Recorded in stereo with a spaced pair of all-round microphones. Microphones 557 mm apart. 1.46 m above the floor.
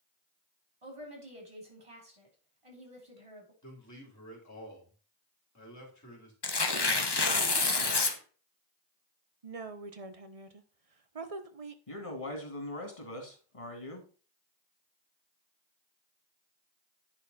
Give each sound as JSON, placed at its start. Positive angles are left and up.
{"t": 0.8, "sound": "a woman speaking", "side_deg": -65, "distance_m": 3.0}
{"t": 3.6, "sound": "a man speaking", "side_deg": 30, "distance_m": 3.5}
{"t": 6.4, "sound": "tearing paper", "side_deg": 45, "distance_m": 1.0}
{"t": 9.4, "sound": "a woman speaking", "side_deg": -90, "distance_m": 1.0}
{"t": 11.9, "sound": "a man speaking", "side_deg": 75, "distance_m": 2.5}